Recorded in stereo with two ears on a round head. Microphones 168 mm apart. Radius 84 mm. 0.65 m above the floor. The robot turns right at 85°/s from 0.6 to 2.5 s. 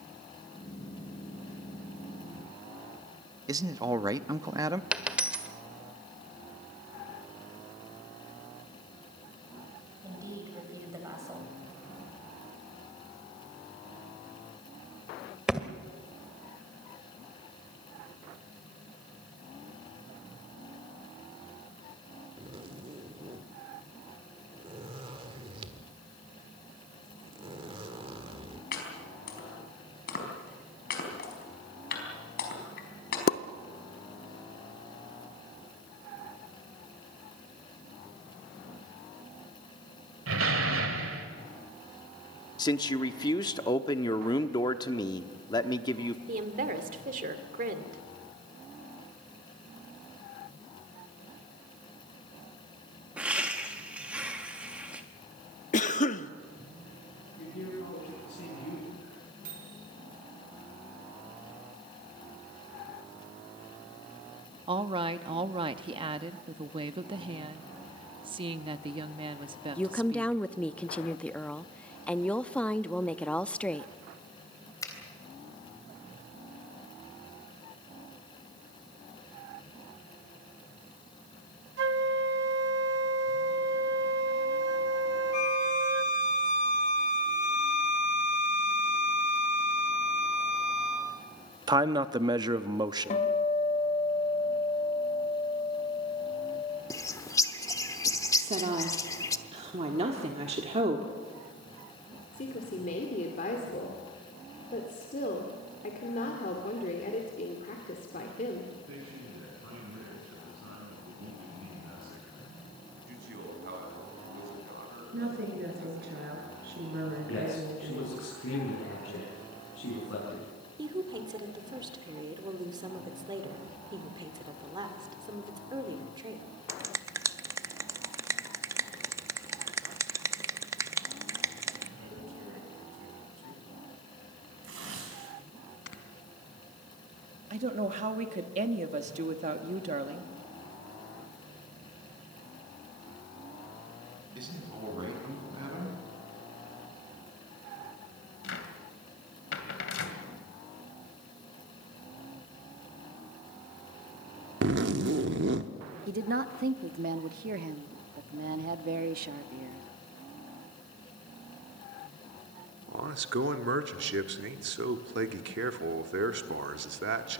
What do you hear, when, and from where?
3.5 s a man speaking: 20° right (ahead or behind), 0.5 m
4.9 s a dropped coin: 5° right (ahead or behind), 1.1 m
10.0 s a woman speaking: 20° right (ahead or behind), 3.5 m
15.5 s a thud: 5° right (ahead or behind), 1.3 m
22.4 s a zipper: 30° right (ahead or behind), 1.5 m
28.7 s chopping: 55° left (ahead or behind), 4.5 m
33.3 s a pop: 50° left (ahead or behind), 0.6 m
40.3 s a door slam: 80° right, 2.5 m
42.6 s a man speaking: 25° left (ahead or behind), 0.9 m
46.3 s a woman speaking: 45° right (ahead or behind), 1.9 m
53.2 s laughter: 5° right (ahead or behind), 1.2 m
55.7 s a cough: 40° left (ahead or behind), 0.8 m
57.4 s a man speaking: 60° left (ahead or behind), 9.5 m
59.5 s a microwave: 45° right (ahead or behind), 5 m
64.7 s a woman speaking: 25° right (ahead or behind), 0.6 m
69.8 s a woman speaking: 5° left (ahead or behind), 0.5 m
74.8 s a finger snap: 20° left (ahead or behind), 3.5 m
81.8 s a flute: 65° right (ahead or behind), 1.0 m
85.3 s a violin: 40° left (ahead or behind), 5.5 m
91.7 s a man speaking: 20° right (ahead or behind), 0.6 m
93.1 s a guitar: 40° left (ahead or behind), 3 m
96.9 s a bird: 20° left (ahead or behind), 0.9 m
98.4 s a woman speaking: 35° right (ahead or behind), 1.5 m
102.3 s a woman speaking: 45° left (ahead or behind), 2.5 m
108.9 s a man speaking: 85° right, 7.5 m
113.1 s a man speaking: 55° right (ahead or behind), 4.5 m
115.1 s a woman speaking: 55° right (ahead or behind), 9 m
117.3 s a man speaking: 75° left (ahead or behind), 7.5 m
120.8 s a woman speaking: 25° right (ahead or behind), 2.5 m
126.7 s a finger snap: 15° right (ahead or behind), 0.6 m
132.0 s tearing paper: 80° right, 5.5 m
135.9 s snoring: 60° left (ahead or behind), 2 m
137.5 s a woman speaking: 40° right (ahead or behind), 1.1 m
144.3 s a man speaking: 25° right (ahead or behind), 6.5 m
148.4 s a cupboard door: 70° left (ahead or behind), 2.5 m
154.6 s a zipper: 65° right (ahead or behind), 0.9 m
156.1 s a woman speaking: 50° right (ahead or behind), 0.8 m
162.9 s a man speaking: 65° right (ahead or behind), 1.3 m